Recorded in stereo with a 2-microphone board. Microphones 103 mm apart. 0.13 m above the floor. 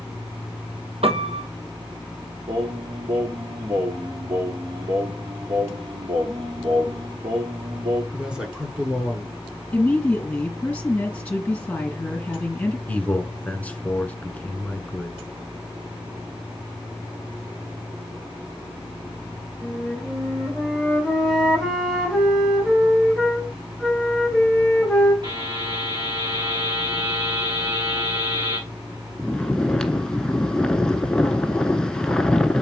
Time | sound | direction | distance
1.0 | a piano | 70° right (ahead or behind) | 1.0 m
2.5 | singing | 55° right (ahead or behind) | 1.3 m
8.1 | a man speaking | 10° right (ahead or behind) | 2 m
9.7 | a woman speaking | 15° left (ahead or behind) | 1.6 m
12.9 | a man speaking | 15° left (ahead or behind) | 1.2 m
19.6 | a flute | 5° right (ahead or behind) | 5 m
25.2 | a buzzer | 50° right (ahead or behind) | 4.5 m
29.2 | snoring | 5° left (ahead or behind) | 0.6 m